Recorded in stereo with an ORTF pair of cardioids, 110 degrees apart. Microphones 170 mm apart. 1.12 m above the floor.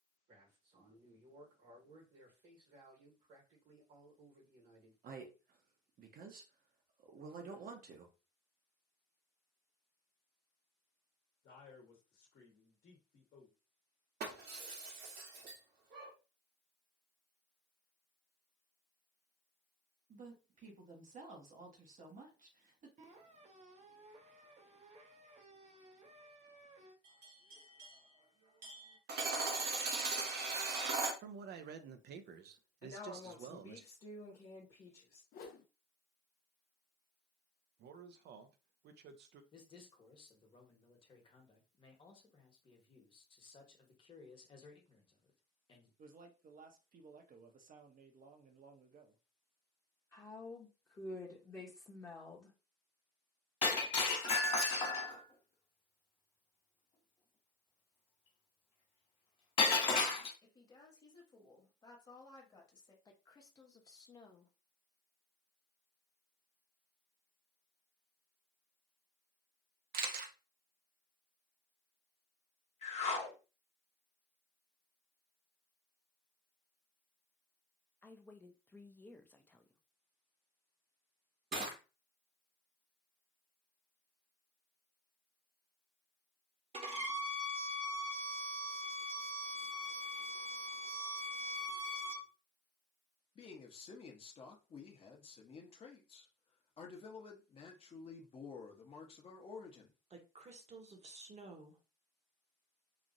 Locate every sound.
0.3 s a man speaking: 65° right, 1.4 m
5.0 s a man speaking: 60° right, 1.0 m
11.4 s a man speaking: 50° left, 1.2 m
14.2 s breaking glass: 65° right, 1.2 m
20.1 s a woman speaking: 45° right, 1.3 m
23.0 s a squeak: 40° right, 0.8 m
27.0 s a bell: 55° right, 1.0 m
29.1 s hammering: 65° right, 0.9 m
31.2 s a man speaking: 70° right, 0.6 m
32.8 s a woman speaking: 40° left, 1.5 m
35.3 s a whoosh: 60° left, 0.7 m
37.8 s a man speaking: 70° right, 0.6 m
39.5 s a man speaking: 30° left, 1.3 m
46.0 s a man speaking: 50° right, 0.8 m
50.1 s a woman speaking: 15° left, 1.0 m
53.6 s breaking glass: 30° left, 1.6 m
60.4 s a woman speaking: 20° left, 1.3 m
63.0 s a woman speaking: 20° left, 1.0 m
69.9 s a camera shutter: 55° right, 0.7 m
72.8 s a whoosh: 40° left, 1.4 m
78.0 s a woman speaking: 10° left, 0.6 m
81.5 s crushing: 60° right, 1.6 m
86.7 s a violin: 35° right, 1.0 m
93.3 s a man speaking: 35° left, 1.0 m
100.1 s a woman speaking: 40° right, 1.0 m